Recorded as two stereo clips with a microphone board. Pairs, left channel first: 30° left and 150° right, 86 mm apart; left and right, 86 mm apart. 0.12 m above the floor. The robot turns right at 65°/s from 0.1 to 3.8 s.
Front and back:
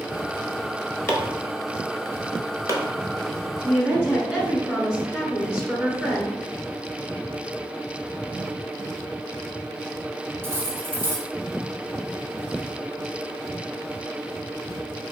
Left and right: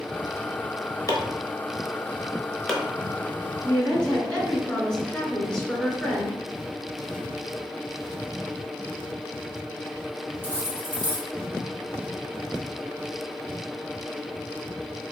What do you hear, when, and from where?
1.1 s chopping: 75° left, 1.0 m; by 2.8 s 175° right, 1.0 m
3.6 s a woman speaking: 140° left, 1.7 m; by 6.4 s 150° left, 1.7 m
10.4 s cutlery clinking: 150° left, 1.5 m